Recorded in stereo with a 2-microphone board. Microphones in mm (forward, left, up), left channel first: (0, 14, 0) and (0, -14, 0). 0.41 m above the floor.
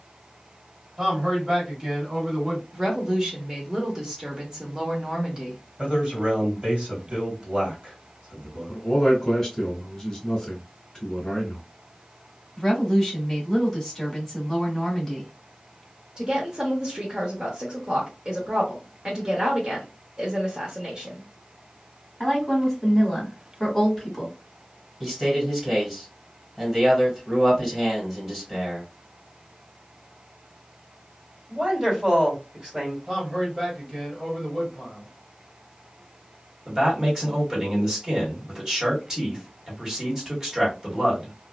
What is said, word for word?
Tom hurried back again over the wood. Revolution made little disturbance in Lower Normandy. Feathers around base of bill black, said the book. All that Glassdale knows is nothing to what I know. Revolution made little disturbance in Lower Normandy. To get in some of the streetcars about six o'clock is a problem, and to get out again is an assassination. I like one with vanilla, for old people. He stated his case, and the other threw up his hands in despair. Wonderful! Exclaimed Tom, hurried back again over the woodpile. The bat makes an opening in the skin with its sharp teeth and proceeds to extract the blood.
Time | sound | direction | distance
1.0 | a man speaking | 30° right (ahead or behind) | 1.6 m
2.7 | a woman speaking | 30° right (ahead or behind) | 1.1 m
5.8 | a man speaking | 50° right (ahead or behind) | 1.8 m
8.7 | a man speaking | 15° left (ahead or behind) | 1.2 m
12.6 | a woman speaking | 15° left (ahead or behind) | 1.1 m
16.2 | a woman speaking | 30° right (ahead or behind) | 0.9 m
22.2 | a woman speaking | 5° left (ahead or behind) | 1.6 m
25.0 | a man speaking | 15° right (ahead or behind) | 1.8 m
31.5 | a man speaking | 40° right (ahead or behind) | 1.8 m
33.1 | a man speaking | 15° right (ahead or behind) | 1.8 m
36.6 | a man speaking | 25° right (ahead or behind) | 1.5 m